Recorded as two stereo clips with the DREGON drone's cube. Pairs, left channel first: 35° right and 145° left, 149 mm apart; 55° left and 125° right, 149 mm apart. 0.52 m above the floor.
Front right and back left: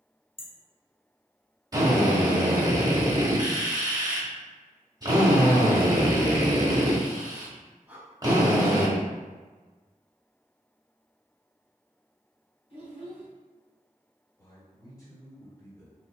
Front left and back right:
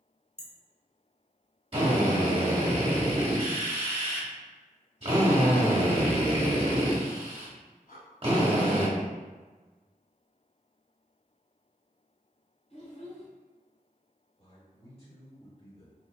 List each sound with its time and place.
0.4 s hammering: 15° left, 0.6 m
1.7 s a drill: 160° right, 1.1 m
7.9 s breathing: 70° left, 0.9 m
12.7 s a child speaking: 15° left, 1.6 m
14.4 s a man speaking: 25° left, 1.8 m